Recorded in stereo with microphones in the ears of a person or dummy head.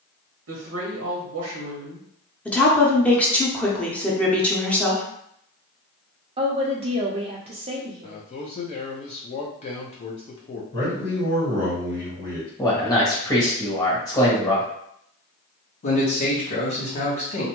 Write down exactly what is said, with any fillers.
The top oven bakes too quickly, said Ribby to herself. Oh, what a deal we have to say to you. Athos and Aramis walked down towards the porch. Rightly or wrongly, we expect. What a nice priest you are! exclaimed the robber. Splendid sage grouse is now extinct.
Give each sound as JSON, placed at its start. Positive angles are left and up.
{"t": 0.5, "sound": "a woman speaking", "side_deg": -70, "distance_m": 0.8}
{"t": 2.5, "sound": "a woman speaking", "side_deg": 5, "distance_m": 0.7}
{"t": 6.4, "sound": "a woman speaking", "side_deg": -30, "distance_m": 0.6}
{"t": 8.0, "sound": "a man speaking", "side_deg": 35, "distance_m": 0.7}
{"t": 10.7, "sound": "a man speaking", "side_deg": 30, "distance_m": 1.5}
{"t": 12.6, "sound": "a man speaking", "side_deg": 20, "distance_m": 1.1}
{"t": 15.8, "sound": "a man speaking", "side_deg": 40, "distance_m": 1.0}